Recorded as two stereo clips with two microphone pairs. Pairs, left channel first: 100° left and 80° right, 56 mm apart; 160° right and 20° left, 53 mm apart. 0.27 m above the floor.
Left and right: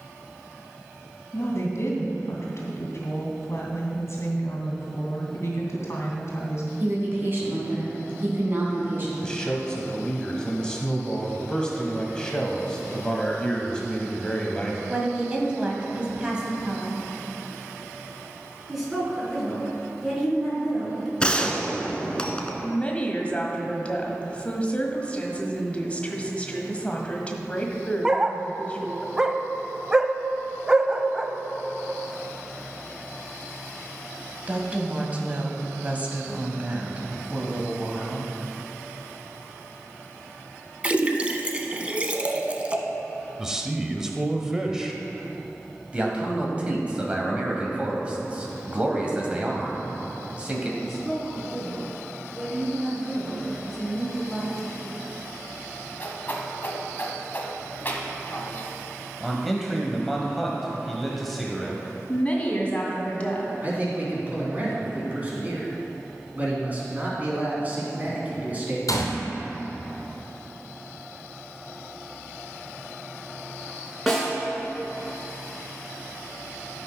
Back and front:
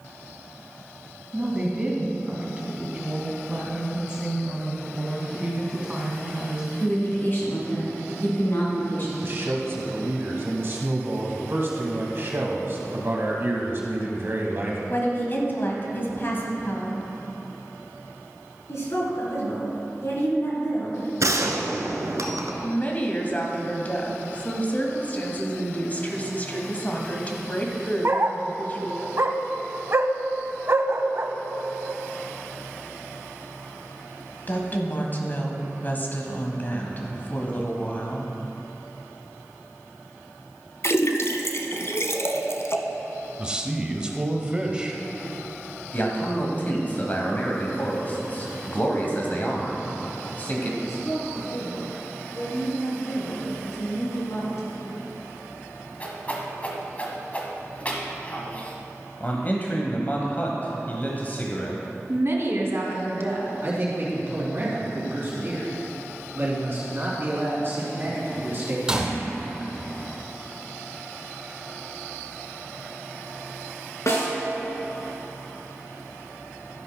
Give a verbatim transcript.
No, they did. He told Flatland and sing on the floor, even to time that was. He would be patient with her. He could not be patient. The shouts of the leaders and the snowballs bursting like shells about our ears made it very lively. Whether the intellect is passive power. He spoke a little, yet even that little. Many years after her death, some circumstances induced her sister Cassandra to break through the truth. Doctor Martineau rested on that for a little while. The sea is full of fish. The autumnal tints of our American forests, glorious as they are, sink in. On entering the mud hut, he lit a cigarette. Many years after her death. I think we can pull him right if we persevere, but he must not be allowed to sink back into the state.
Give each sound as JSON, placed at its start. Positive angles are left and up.
{"t": 1.3, "sound": "a woman speaking", "azimuth_deg": 90, "distance_m": 2.5}
{"t": 6.8, "sound": "a woman speaking", "azimuth_deg": -120, "distance_m": 3.0}
{"t": 9.2, "sound": "a man speaking", "azimuth_deg": 35, "distance_m": 1.8}
{"t": 14.9, "sound": "a woman speaking", "azimuth_deg": -145, "distance_m": 1.7}
{"t": 18.7, "sound": "a woman speaking", "azimuth_deg": -165, "distance_m": 3.5}
{"t": 21.2, "sound": "a gunshot", "azimuth_deg": 30, "distance_m": 1.0}
{"t": 22.6, "sound": "a woman speaking", "azimuth_deg": 155, "distance_m": 1.4}
{"t": 28.1, "sound": "a dog barking", "azimuth_deg": 0, "distance_m": 0.6}
{"t": 34.5, "sound": "a woman speaking", "azimuth_deg": -130, "distance_m": 1.5}
{"t": 40.8, "sound": "a splash", "azimuth_deg": -145, "distance_m": 0.8}
{"t": 43.4, "sound": "a man speaking", "azimuth_deg": -15, "distance_m": 0.9}
{"t": 45.9, "sound": "a man speaking", "azimuth_deg": -135, "distance_m": 1.9}
{"t": 50.8, "sound": "a woman speaking", "azimuth_deg": -165, "distance_m": 3.0}
{"t": 56.0, "sound": "a whoosh", "azimuth_deg": 145, "distance_m": 1.5}
{"t": 59.2, "sound": "a man speaking", "azimuth_deg": -170, "distance_m": 1.1}
{"t": 62.1, "sound": "a woman speaking", "azimuth_deg": 40, "distance_m": 2.0}
{"t": 63.6, "sound": "a man speaking", "azimuth_deg": -20, "distance_m": 3.0}
{"t": 68.9, "sound": "a gunshot", "azimuth_deg": 95, "distance_m": 2.0}
{"t": 74.1, "sound": "a snare drum", "azimuth_deg": -170, "distance_m": 3.5}